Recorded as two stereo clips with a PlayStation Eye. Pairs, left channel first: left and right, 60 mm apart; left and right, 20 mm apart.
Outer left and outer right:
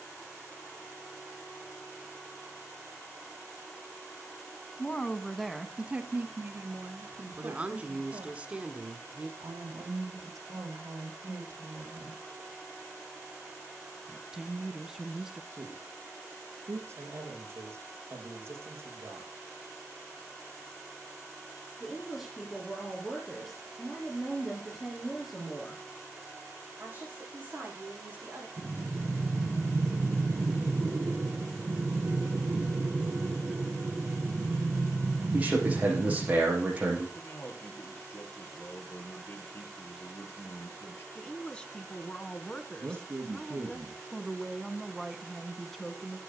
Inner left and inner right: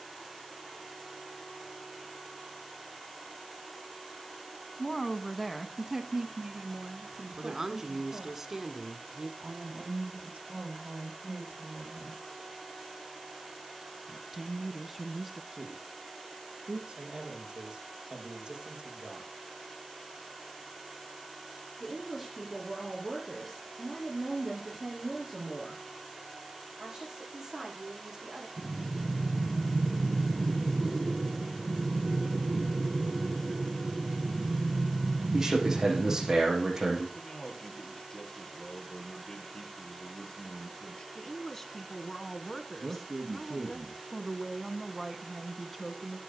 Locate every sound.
4.8 s a woman speaking: 25° left (ahead or behind), 1.2 m; by 8.4 s 65° right (ahead or behind), 2.5 m
7.4 s a woman speaking: 20° right (ahead or behind), 1.5 m
9.4 s a woman speaking: 65° right (ahead or behind), 8.5 m
14.1 s a woman speaking: 10° right (ahead or behind), 1.1 m
15.5 s a man speaking: 45° right (ahead or behind), 4.5 m
21.8 s a woman speaking: 5° left (ahead or behind), 4 m
26.8 s a woman speaking: 25° right (ahead or behind), 9.5 m
28.6 s breathing: 35° right (ahead or behind), 2.5 m
35.3 s a man speaking: 25° right (ahead or behind), 7.5 m
37.1 s a man speaking: 45° left (ahead or behind), 4 m
41.1 s a woman speaking: 15° left (ahead or behind), 1.5 m
42.8 s a man speaking: 35° right (ahead or behind), 1.4 m
44.1 s a woman speaking: 5° left (ahead or behind), 1.3 m